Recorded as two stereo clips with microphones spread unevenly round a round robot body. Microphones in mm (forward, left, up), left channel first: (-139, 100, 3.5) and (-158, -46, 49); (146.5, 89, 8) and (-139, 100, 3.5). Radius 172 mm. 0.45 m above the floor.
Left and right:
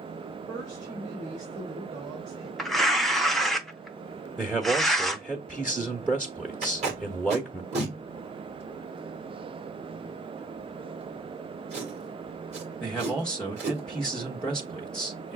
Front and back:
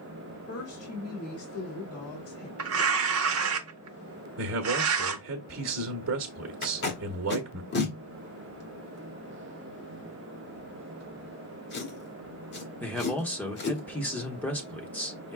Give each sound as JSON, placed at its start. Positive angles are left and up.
{"t": 0.5, "sound": "a woman speaking", "azimuth_deg": -40, "distance_m": 2.0}
{"t": 2.6, "sound": "tearing paper", "azimuth_deg": 155, "distance_m": 0.8}
{"t": 4.4, "sound": "a man speaking", "azimuth_deg": 170, "distance_m": 1.2}
{"t": 6.6, "sound": "tape being pulled", "azimuth_deg": -45, "distance_m": 1.7}
{"t": 12.8, "sound": "a man speaking", "azimuth_deg": 75, "distance_m": 1.0}